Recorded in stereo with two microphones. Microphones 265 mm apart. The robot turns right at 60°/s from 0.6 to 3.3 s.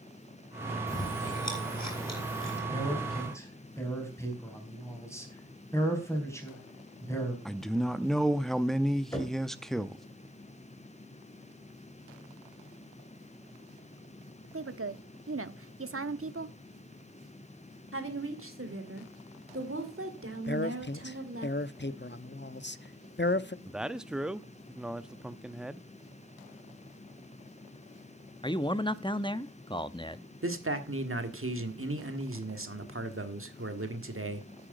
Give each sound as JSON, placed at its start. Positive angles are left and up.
{"t": 0.9, "sound": "chewing", "side_deg": 40, "distance_m": 6.5}
{"t": 2.7, "sound": "a man speaking", "side_deg": -25, "distance_m": 4.0}
{"t": 7.5, "sound": "a man speaking", "side_deg": 0, "distance_m": 0.5}
{"t": 9.1, "sound": "knocking", "side_deg": 10, "distance_m": 3.0}
{"t": 14.5, "sound": "a woman speaking", "side_deg": -50, "distance_m": 0.8}
{"t": 17.9, "sound": "a woman speaking", "side_deg": -50, "distance_m": 2.5}
{"t": 20.5, "sound": "a man speaking", "side_deg": 40, "distance_m": 0.6}
{"t": 23.6, "sound": "a man speaking", "side_deg": -5, "distance_m": 0.5}
{"t": 28.4, "sound": "a man speaking", "side_deg": 15, "distance_m": 0.5}
{"t": 30.4, "sound": "a man speaking", "side_deg": -50, "distance_m": 1.6}